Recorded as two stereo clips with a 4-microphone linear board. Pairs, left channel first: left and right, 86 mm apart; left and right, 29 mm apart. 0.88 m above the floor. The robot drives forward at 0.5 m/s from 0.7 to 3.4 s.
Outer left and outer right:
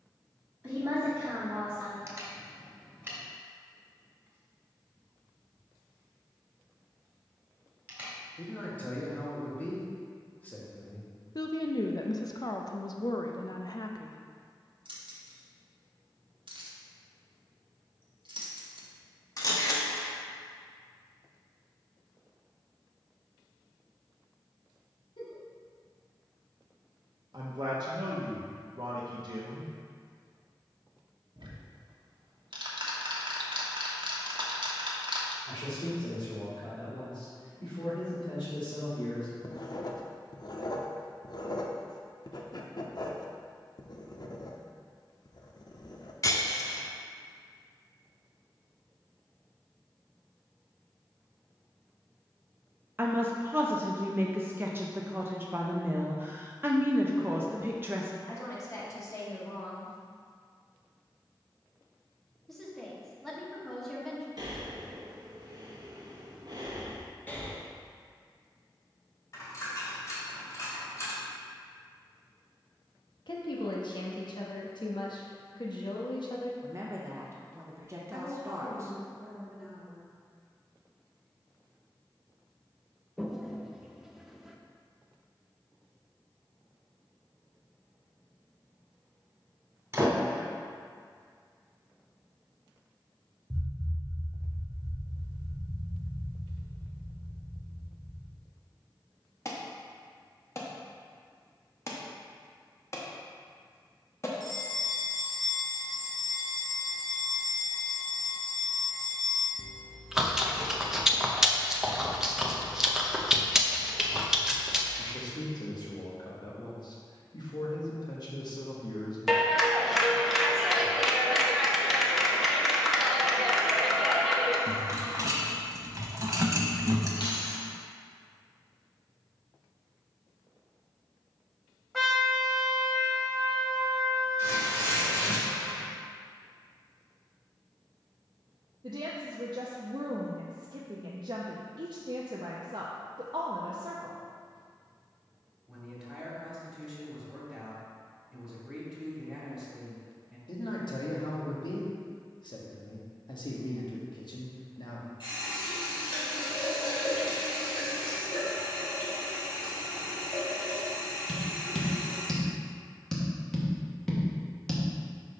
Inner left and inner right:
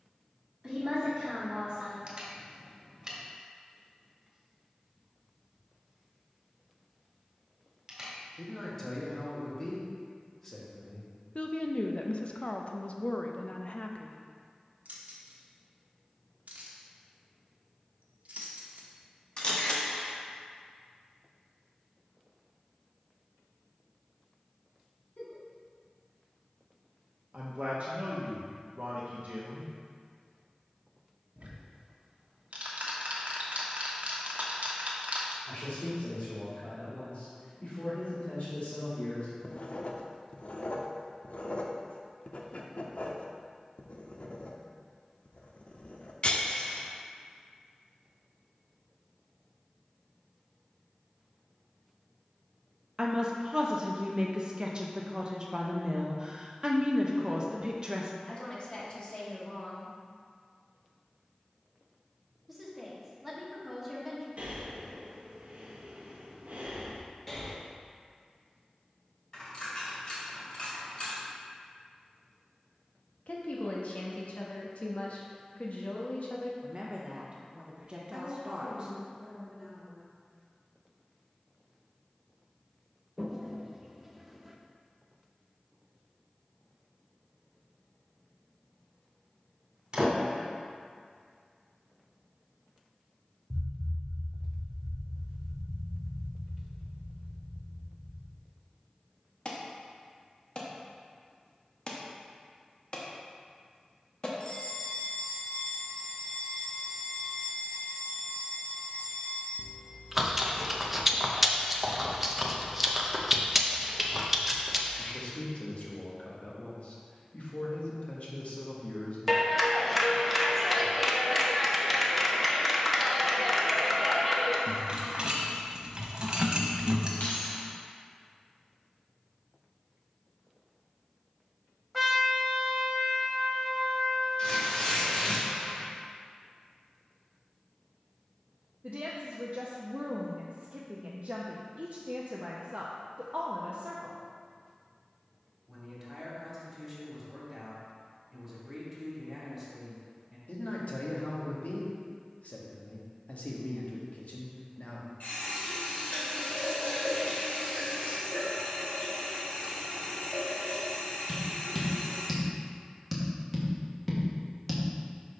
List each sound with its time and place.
0.6 s a woman speaking: 20° right (ahead or behind), 1.9 m; by 2.0 s 30° right (ahead or behind), 1.4 m
2.1 s a camera shutter: 35° right (ahead or behind), 1.0 m; by 8.1 s 20° right (ahead or behind), 1.5 m
8.4 s a man speaking: 20° left (ahead or behind), 1.4 m
11.3 s a woman speaking: 50° left (ahead or behind), 0.5 m
14.8 s keys jangling: 75° right (ahead or behind), 1.0 m
19.4 s a camera shutter: 45° left (ahead or behind), 1.1 m
25.2 s a giggle: 75° left (ahead or behind), 1.5 m
27.3 s a man speaking: 60° right (ahead or behind), 0.7 m
31.4 s ticking: 70° right (ahead or behind), 1.0 m
35.5 s a man speaking: 75° left (ahead or behind), 2.5 m
39.4 s writing: 55° left (ahead or behind), 0.6 m
46.2 s breaking glass: 40° left (ahead or behind), 0.5 m
53.0 s a woman speaking: 25° right (ahead or behind), 0.6 m
58.3 s a woman speaking: 40° left (ahead or behind), 1.7 m
62.5 s a woman speaking: 5° left (ahead or behind), 1.4 m
64.4 s breathing: 55° right (ahead or behind), 1.2 m
67.3 s breathing: 20° left (ahead or behind), 0.8 m
69.3 s a dropped coin: 40° left (ahead or behind), 1.9 m
73.3 s a woman speaking: 65° left (ahead or behind), 0.9 m
76.6 s a woman speaking: 35° right (ahead or behind), 1.1 m
78.1 s a woman speaking: 5° right (ahead or behind), 2.0 m
83.2 s a toilet flushing: 5° right (ahead or behind), 0.5 m
89.9 s a door slam: 30° right (ahead or behind), 1.5 m
93.5 s an explosion: 15° right (ahead or behind), 0.6 m
99.5 s an alarm: 35° left (ahead or behind), 1.0 m
104.4 s a bell: 45° left (ahead or behind), 0.8 m
109.6 s chewing: 5° right (ahead or behind), 0.6 m
115.0 s a man speaking: 55° left (ahead or behind), 1.2 m
119.3 s a clap: centre (ahead or behind), 0.7 m
124.7 s a rattle: 40° right (ahead or behind), 1.0 m
127.2 s keys jangling: 70° left (ahead or behind), 1.4 m
131.9 s a trumpet: centre (ahead or behind), 1.2 m
134.4 s tearing paper: 35° left (ahead or behind), 1.6 m
138.8 s a woman speaking: 60° right (ahead or behind), 0.6 m
145.7 s a man speaking: 10° right (ahead or behind), 2 m
150.5 s a man speaking: 65° left (ahead or behind), 1.2 m
155.2 s a running tap: 75° left (ahead or behind), 2 m
161.3 s tapping: 5° left (ahead or behind), 1.2 m